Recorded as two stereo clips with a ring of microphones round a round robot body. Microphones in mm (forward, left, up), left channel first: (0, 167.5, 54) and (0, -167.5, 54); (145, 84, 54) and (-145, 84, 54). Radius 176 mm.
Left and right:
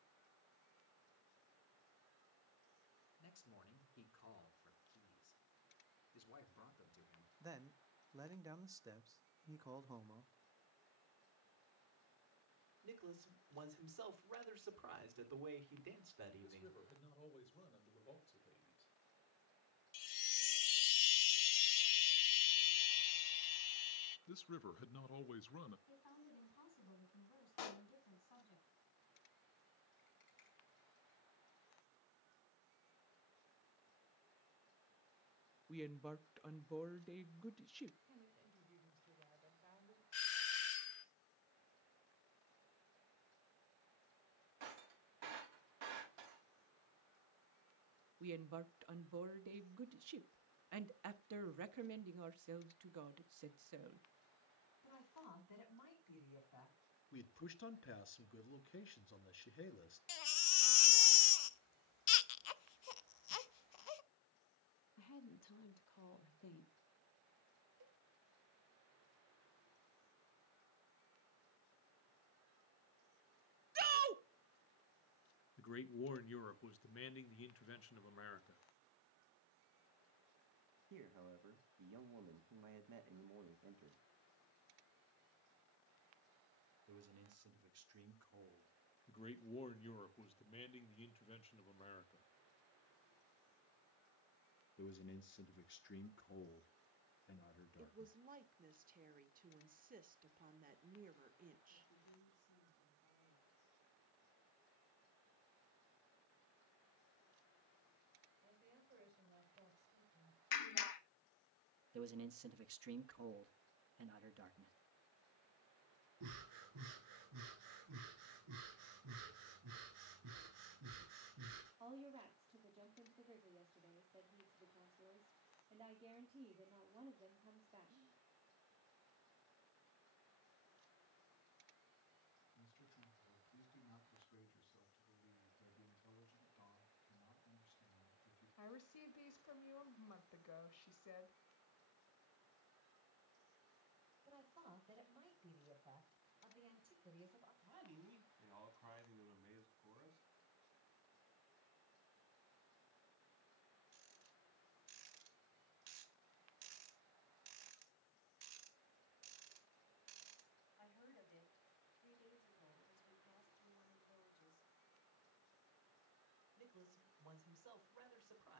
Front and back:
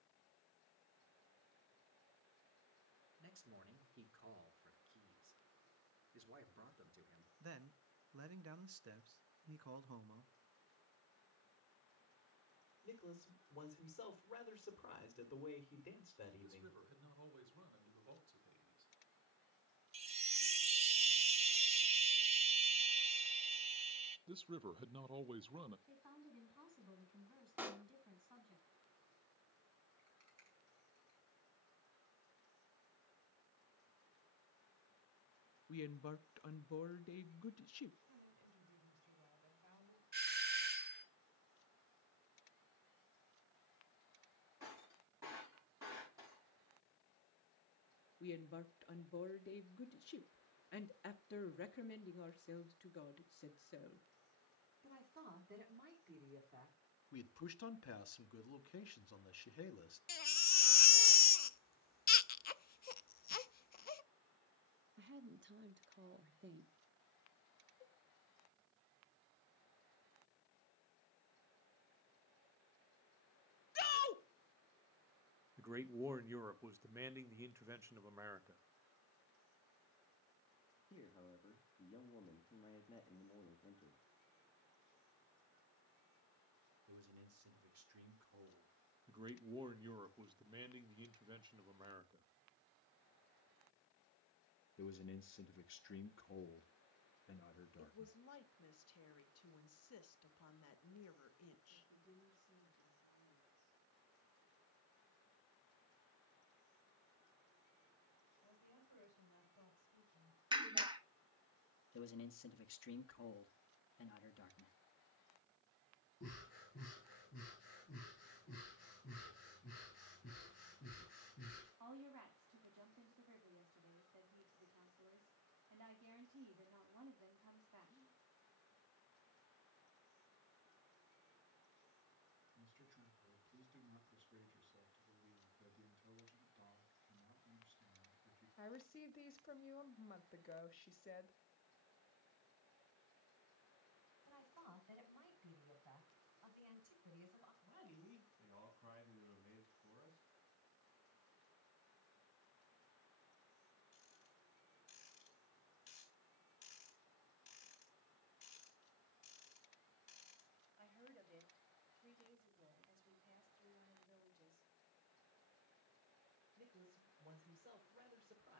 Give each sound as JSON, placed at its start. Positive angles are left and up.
{"t": 3.2, "sound": "a man speaking", "azimuth_deg": 135, "distance_m": 1.7}
{"t": 7.4, "sound": "a man speaking", "azimuth_deg": -165, "distance_m": 0.7}
{"t": 12.8, "sound": "a man speaking", "azimuth_deg": -70, "distance_m": 2.5}
{"t": 16.4, "sound": "a man speaking", "azimuth_deg": 160, "distance_m": 3.5}
{"t": 19.9, "sound": "a chime", "azimuth_deg": 115, "distance_m": 0.5}
{"t": 24.3, "sound": "a man speaking", "azimuth_deg": 115, "distance_m": 0.6}
{"t": 25.9, "sound": "a woman speaking", "azimuth_deg": 105, "distance_m": 7.5}
{"t": 27.6, "sound": "a pop", "azimuth_deg": 95, "distance_m": 1.2}
{"t": 30.0, "sound": "a rattle", "azimuth_deg": 150, "distance_m": 5.0}
{"t": 35.7, "sound": "a woman speaking", "azimuth_deg": 0, "distance_m": 0.6}
{"t": 38.1, "sound": "a woman speaking", "azimuth_deg": -155, "distance_m": 3.5}
{"t": 40.1, "sound": "a doorbell", "azimuth_deg": 130, "distance_m": 1.4}
{"t": 44.6, "sound": "breaking glass", "azimuth_deg": -100, "distance_m": 7.0}
{"t": 48.2, "sound": "a woman speaking", "azimuth_deg": -55, "distance_m": 1.0}
{"t": 54.8, "sound": "a woman speaking", "azimuth_deg": 125, "distance_m": 8.0}
{"t": 57.1, "sound": "a man speaking", "azimuth_deg": 35, "distance_m": 1.2}
{"t": 60.1, "sound": "a baby crying", "azimuth_deg": 60, "distance_m": 0.6}
{"t": 65.0, "sound": "a woman speaking", "azimuth_deg": 130, "distance_m": 1.3}
{"t": 67.8, "sound": "a cowbell", "azimuth_deg": -75, "distance_m": 1.6}
{"t": 73.8, "sound": "a shout", "azimuth_deg": -40, "distance_m": 0.7}
{"t": 75.6, "sound": "a man speaking", "azimuth_deg": 105, "distance_m": 0.8}
{"t": 80.9, "sound": "a man speaking", "azimuth_deg": -75, "distance_m": 1.2}
{"t": 86.9, "sound": "a man speaking", "azimuth_deg": -135, "distance_m": 1.9}
{"t": 89.1, "sound": "a man speaking", "azimuth_deg": 130, "distance_m": 1.0}
{"t": 94.8, "sound": "a man speaking", "azimuth_deg": 40, "distance_m": 0.9}
{"t": 97.8, "sound": "a woman speaking", "azimuth_deg": -30, "distance_m": 1.2}
{"t": 101.7, "sound": "a woman speaking", "azimuth_deg": 140, "distance_m": 7.5}
{"t": 108.4, "sound": "a woman speaking", "azimuth_deg": -150, "distance_m": 5.0}
{"t": 110.5, "sound": "a clap", "azimuth_deg": 105, "distance_m": 1.4}
{"t": 111.9, "sound": "a man speaking", "azimuth_deg": -45, "distance_m": 0.9}
{"t": 116.2, "sound": "breathing", "azimuth_deg": -65, "distance_m": 6.5}
{"t": 121.8, "sound": "a woman speaking", "azimuth_deg": -165, "distance_m": 1.9}
{"t": 127.9, "sound": "whispering", "azimuth_deg": -75, "distance_m": 0.6}
{"t": 132.5, "sound": "a man speaking", "azimuth_deg": 130, "distance_m": 5.0}
{"t": 138.6, "sound": "a woman speaking", "azimuth_deg": 60, "distance_m": 1.3}
{"t": 144.2, "sound": "a woman speaking", "azimuth_deg": -165, "distance_m": 4.0}
{"t": 147.6, "sound": "a man speaking", "azimuth_deg": -115, "distance_m": 5.0}
{"t": 153.9, "sound": "a rattle", "azimuth_deg": -70, "distance_m": 2.0}
{"t": 160.8, "sound": "a woman speaking", "azimuth_deg": 120, "distance_m": 3.5}
{"t": 166.6, "sound": "a man speaking", "azimuth_deg": -115, "distance_m": 3.5}